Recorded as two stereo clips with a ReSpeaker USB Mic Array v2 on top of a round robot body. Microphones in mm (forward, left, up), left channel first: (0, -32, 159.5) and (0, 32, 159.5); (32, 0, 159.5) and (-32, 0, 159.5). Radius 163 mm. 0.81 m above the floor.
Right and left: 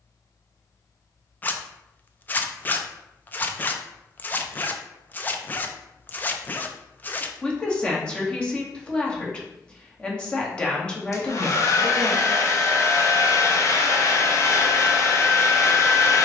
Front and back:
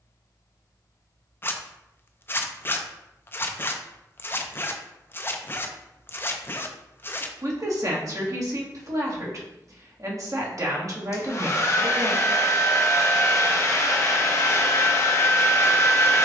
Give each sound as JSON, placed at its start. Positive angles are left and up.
{"t": 1.4, "sound": "a zipper", "azimuth_deg": -40, "distance_m": 0.7}
{"t": 7.4, "sound": "a woman speaking", "azimuth_deg": -160, "distance_m": 1.6}
{"t": 11.1, "sound": "a hair dryer", "azimuth_deg": -45, "distance_m": 0.8}